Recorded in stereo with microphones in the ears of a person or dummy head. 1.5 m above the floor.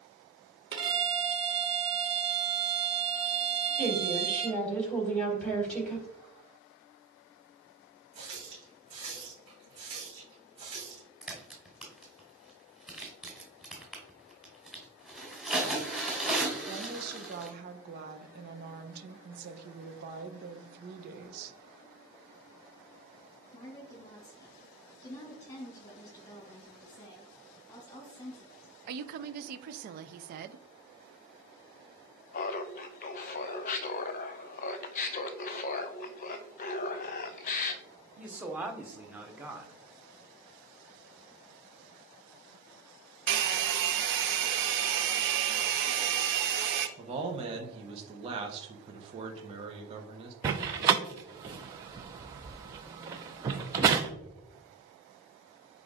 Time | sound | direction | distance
0.7 | a violin | 30° right (ahead or behind) | 1.4 m
3.8 | a woman speaking | 5° left (ahead or behind) | 4 m
8.2 | a running tap | 40° right (ahead or behind) | 3 m
11.2 | a crack | 5° right (ahead or behind) | 1.8 m
16.6 | a woman speaking | 60° right (ahead or behind) | 1.1 m
23.5 | a woman speaking | 15° left (ahead or behind) | 3 m
28.9 | a woman speaking | 60° right (ahead or behind) | 0.6 m
32.3 | laughter | 40° left (ahead or behind) | 0.8 m
38.2 | a man speaking | 10° right (ahead or behind) | 1.2 m
43.3 | a hair dryer | 60° right (ahead or behind) | 0.9 m
47.0 | a man speaking | 35° right (ahead or behind) | 1.1 m
50.4 | a door slam | 20° right (ahead or behind) | 0.5 m